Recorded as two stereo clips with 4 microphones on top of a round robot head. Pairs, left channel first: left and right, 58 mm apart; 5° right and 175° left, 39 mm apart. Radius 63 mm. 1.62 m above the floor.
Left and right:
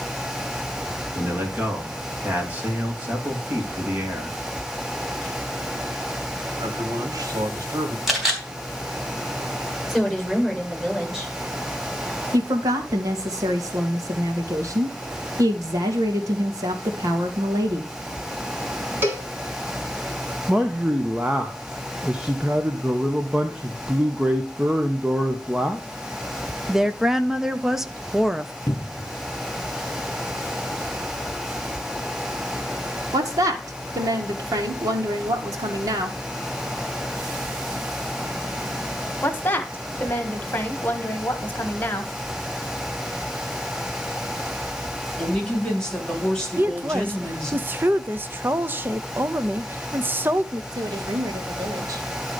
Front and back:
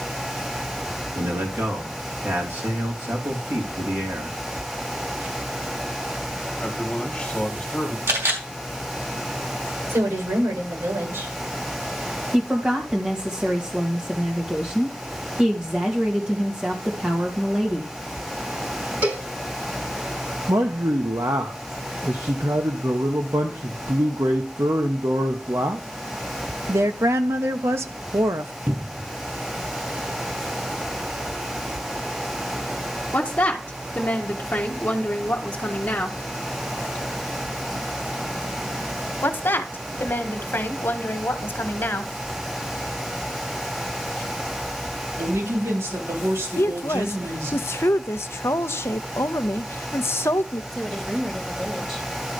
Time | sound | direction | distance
1.1 | a man speaking | 150° right | 3.5 m
6.6 | a man speaking | 75° right | 2 m
8.1 | a camera shutter | 175° right | 3.5 m
9.9 | a woman speaking | 175° right | 8 m
12.3 | a woman speaking | 115° right | 2 m
19.0 | a cowbell | 145° right | 3.5 m
20.5 | a man speaking | 165° right | 0.8 m
26.7 | a woman speaking | 170° right | 0.8 m
28.7 | a cupboard door | 125° left | 0.7 m
33.1 | a woman speaking | 70° right | 1.5 m
39.2 | a woman speaking | 25° left | 1.3 m
45.2 | a woman speaking | 170° left | 4 m
46.6 | a woman speaking | 30° right | 0.5 m
50.7 | a woman speaking | 100° right | 2.5 m